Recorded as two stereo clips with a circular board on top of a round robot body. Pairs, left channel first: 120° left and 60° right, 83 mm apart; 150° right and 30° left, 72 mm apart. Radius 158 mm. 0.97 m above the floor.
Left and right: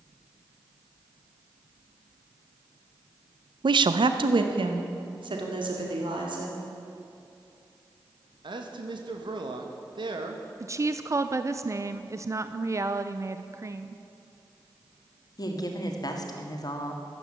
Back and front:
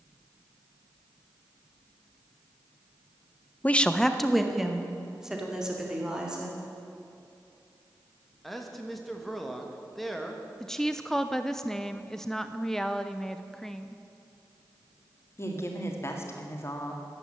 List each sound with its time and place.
3.6 s a woman speaking: 85° right, 0.6 m; by 6.6 s 50° right, 3.5 m
8.4 s a man speaking: 60° right, 1.5 m
10.6 s a woman speaking: 70° right, 0.8 m
15.4 s a woman speaking: 155° left, 1.8 m